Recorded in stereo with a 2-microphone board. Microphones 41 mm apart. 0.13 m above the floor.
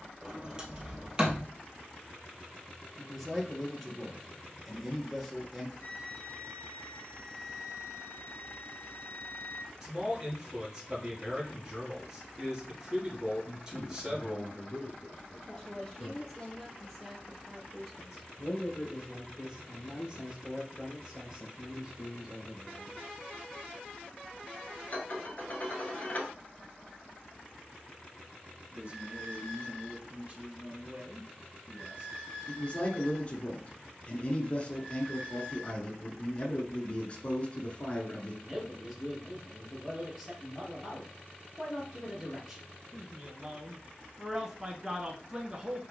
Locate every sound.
0.2 s a sliding door: 20° right (ahead or behind), 1.5 m
3.0 s a man speaking: centre (ahead or behind), 1.9 m
5.8 s a flute: 50° left (ahead or behind), 1.2 m
9.8 s a man speaking: 15° right (ahead or behind), 2.5 m
13.4 s a man speaking: 20° left (ahead or behind), 1.1 m
15.5 s a woman speaking: centre (ahead or behind), 3 m
18.4 s a man speaking: 15° right (ahead or behind), 3 m
24.9 s dishes clattering: 45° left (ahead or behind), 1.4 m
28.7 s a man speaking: 35° right (ahead or behind), 2.5 m
32.5 s a man speaking: 30° left (ahead or behind), 1.2 m
38.4 s a man speaking: 5° right (ahead or behind), 2.5 m
42.9 s a man speaking: 10° right (ahead or behind), 1.1 m